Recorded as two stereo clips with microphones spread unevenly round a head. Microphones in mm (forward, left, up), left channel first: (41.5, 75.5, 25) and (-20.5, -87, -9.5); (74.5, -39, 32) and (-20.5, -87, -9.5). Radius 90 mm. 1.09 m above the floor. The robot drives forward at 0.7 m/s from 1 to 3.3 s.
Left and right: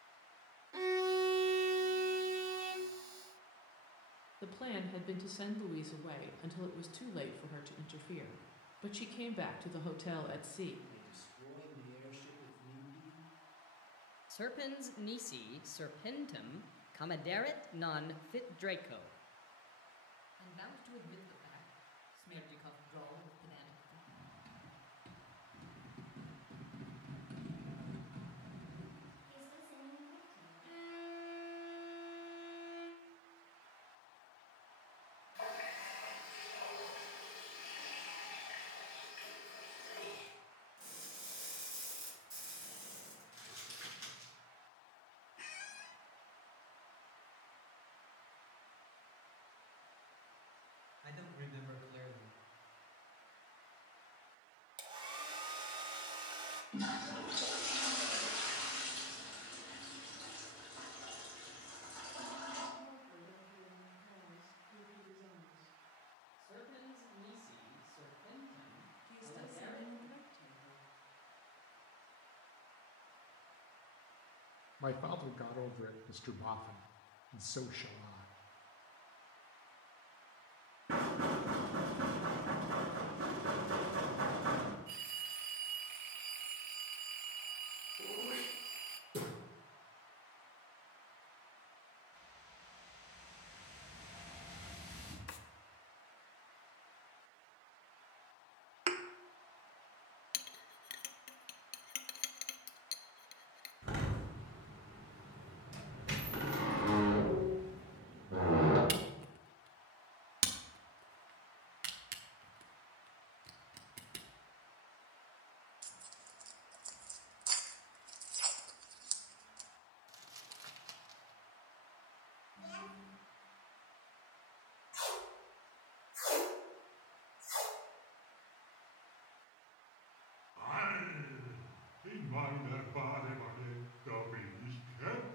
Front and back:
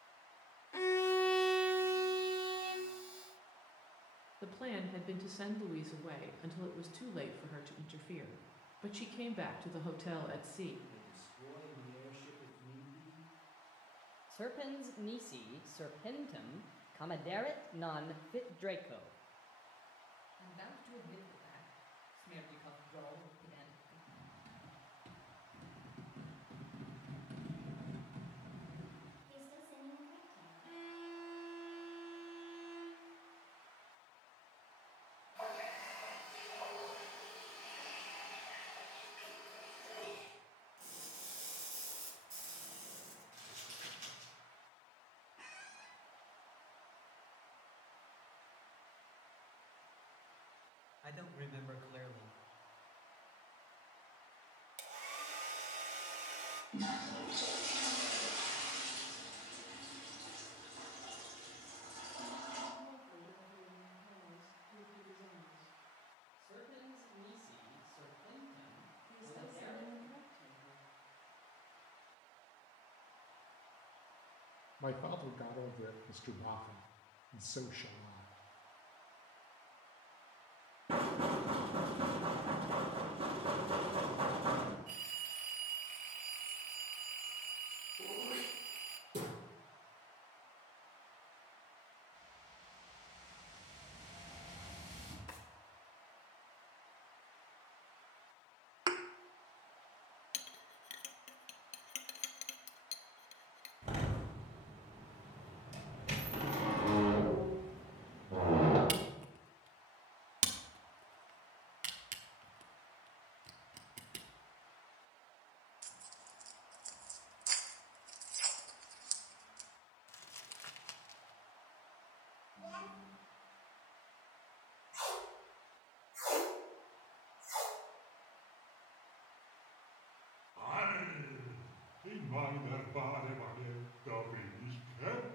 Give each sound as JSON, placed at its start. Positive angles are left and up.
{"t": 0.7, "sound": "a violin", "azimuth_deg": -50, "distance_m": 0.7}
{"t": 4.4, "sound": "a woman speaking", "azimuth_deg": 140, "distance_m": 1.2}
{"t": 10.9, "sound": "a man speaking", "azimuth_deg": 110, "distance_m": 3.0}
{"t": 14.3, "sound": "a man speaking", "azimuth_deg": 115, "distance_m": 0.6}
{"t": 20.4, "sound": "a man speaking", "azimuth_deg": 85, "distance_m": 1.9}
{"t": 24.1, "sound": "cutlery clinking", "azimuth_deg": -160, "distance_m": 1.3}
{"t": 29.2, "sound": "a woman speaking", "azimuth_deg": -165, "distance_m": 4.0}
{"t": 30.6, "sound": "a violin", "azimuth_deg": 160, "distance_m": 4.0}
{"t": 35.4, "sound": "a running tap", "azimuth_deg": 110, "distance_m": 3.0}
{"t": 40.8, "sound": "crushing", "azimuth_deg": 180, "distance_m": 5.0}
{"t": 43.3, "sound": "crumpling", "azimuth_deg": 170, "distance_m": 5.0}
{"t": 45.4, "sound": "a squeak", "azimuth_deg": 115, "distance_m": 0.5}
{"t": 51.0, "sound": "a man speaking", "azimuth_deg": -90, "distance_m": 1.8}
{"t": 54.8, "sound": "a hair dryer", "azimuth_deg": 180, "distance_m": 1.1}
{"t": 56.7, "sound": "a toilet flushing", "azimuth_deg": 165, "distance_m": 4.5}
{"t": 62.8, "sound": "a woman speaking", "azimuth_deg": -150, "distance_m": 5.0}
{"t": 66.4, "sound": "a man speaking", "azimuth_deg": 175, "distance_m": 3.0}
{"t": 69.1, "sound": "a woman speaking", "azimuth_deg": 105, "distance_m": 1.7}
{"t": 74.8, "sound": "a man speaking", "azimuth_deg": 55, "distance_m": 0.7}
{"t": 80.9, "sound": "knocking", "azimuth_deg": -125, "distance_m": 1.6}
{"t": 84.9, "sound": "a phone ringing", "azimuth_deg": -150, "distance_m": 1.1}
{"t": 88.0, "sound": "throat clearing", "azimuth_deg": -160, "distance_m": 5.0}
{"t": 92.1, "sound": "a whoosh", "azimuth_deg": -170, "distance_m": 5.0}
{"t": 95.3, "sound": "a drawer", "azimuth_deg": 80, "distance_m": 1.0}
{"t": 98.9, "sound": "a thud", "azimuth_deg": -105, "distance_m": 0.6}
{"t": 100.3, "sound": "a clink", "azimuth_deg": 30, "distance_m": 0.5}
{"t": 103.8, "sound": "a door slam", "azimuth_deg": -140, "distance_m": 3.5}
{"t": 108.9, "sound": "a camera shutter", "azimuth_deg": -150, "distance_m": 0.9}
{"t": 115.8, "sound": "tearing paper", "azimuth_deg": 180, "distance_m": 0.6}
{"t": 120.1, "sound": "crumpling", "azimuth_deg": -40, "distance_m": 0.9}
{"t": 122.6, "sound": "a child speaking", "azimuth_deg": 105, "distance_m": 3.5}
{"t": 124.9, "sound": "tape being pulled", "azimuth_deg": 135, "distance_m": 3.5}
{"t": 130.6, "sound": "singing", "azimuth_deg": -120, "distance_m": 1.6}